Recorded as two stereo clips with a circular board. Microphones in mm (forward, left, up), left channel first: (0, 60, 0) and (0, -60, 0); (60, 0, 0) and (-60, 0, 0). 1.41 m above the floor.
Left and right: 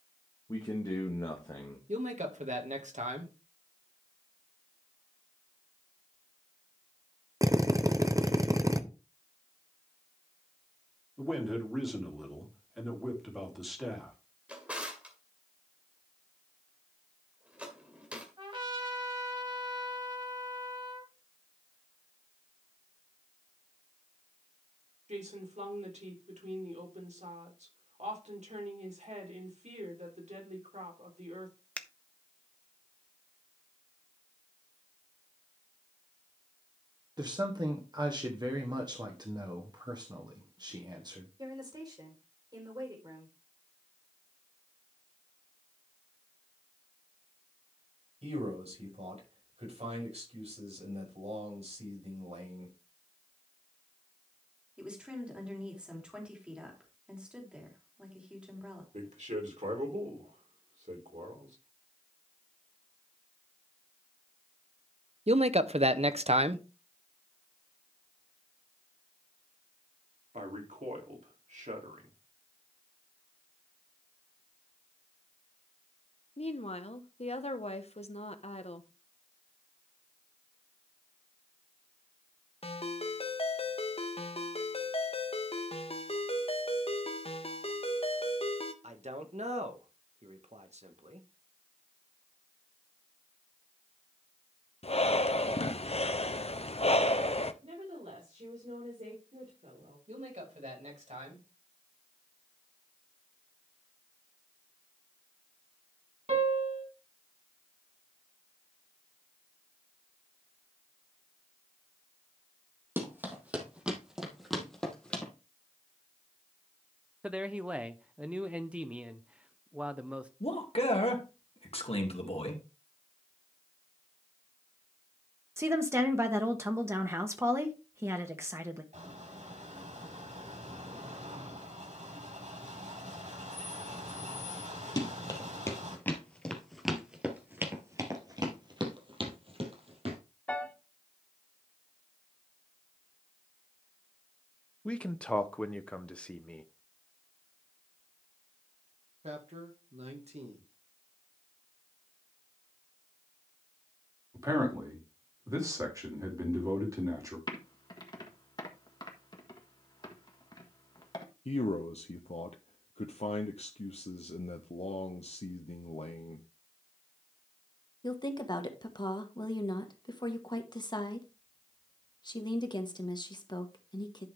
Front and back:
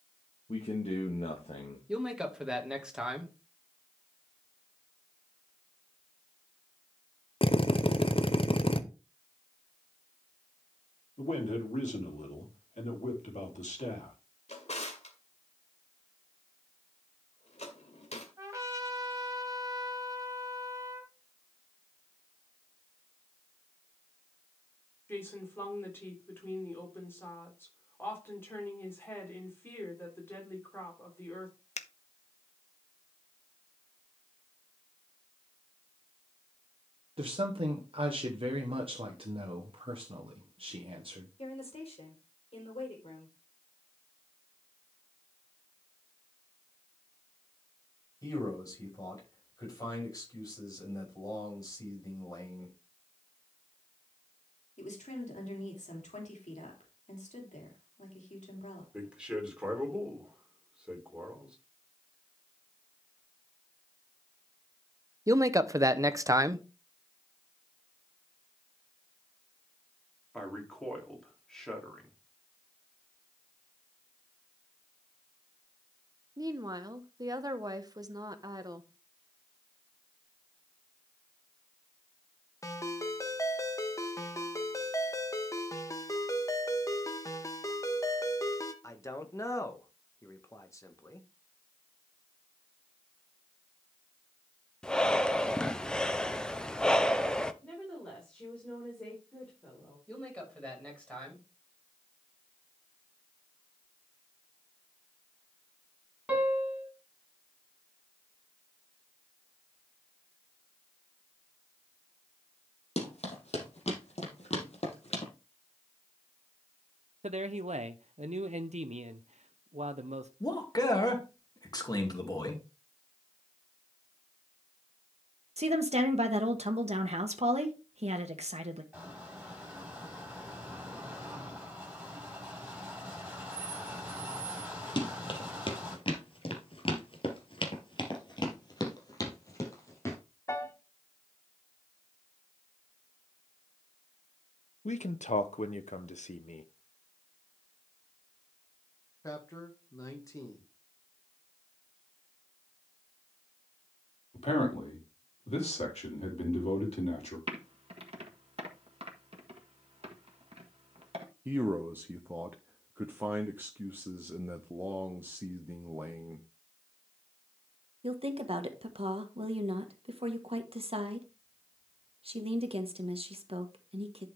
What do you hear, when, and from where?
0.5 s a man speaking: 30° left, 1.4 m
1.9 s a man speaking: 95° right, 2.0 m
7.4 s a drill: 30° right, 0.7 m
11.2 s a man speaking: straight ahead, 3 m
14.5 s a drawer: 10° right, 2 m
18.4 s a trumpet: 125° right, 1.9 m
25.1 s a woman speaking: 70° right, 3.5 m
31.8 s a finger snap: 10° left, 0.7 m
37.2 s a man speaking: 145° right, 1.2 m
41.4 s a woman speaking: 35° right, 4 m
48.2 s a man speaking: 65° right, 6.5 m
54.8 s a woman speaking: 10° right, 3 m
58.9 s a man speaking: 100° right, 3.5 m
65.3 s a man speaking: 120° right, 0.7 m
70.3 s a man speaking: 85° right, 3 m
76.4 s a woman speaking: 120° left, 1.0 m
82.6 s a ringtone: 60° left, 0.9 m
88.8 s a man speaking: 65° right, 1.4 m
94.8 s breathing: 80° left, 0.7 m
97.6 s a woman speaking: 80° right, 4.5 m
100.1 s a man speaking: 80° right, 5.5 m
106.3 s a piano: 105° right, 3 m
113.0 s running footsteps: 20° right, 3 m; by 115.3 s 15° left, 3 m
117.2 s a man speaking: 170° right, 0.7 m
120.4 s a man speaking: 55° left, 2 m
125.6 s a woman speaking: 155° right, 1.2 m
128.9 s a squeak: 100° right, 7.5 m
135.0 s running footsteps: 40° left, 2.5 m; by 140.2 s 65° right, 3 m
140.5 s a piano: 25° left, 1.1 m
144.8 s a man speaking: 10° left, 0.8 m
149.2 s a man speaking: 65° right, 1.9 m
154.3 s a man speaking: 25° right, 3.5 m
157.5 s typing on a keyboard: 145° left, 1.5 m
161.4 s a man speaking: 110° left, 0.7 m
168.0 s a woman speaking: 145° left, 1.5 m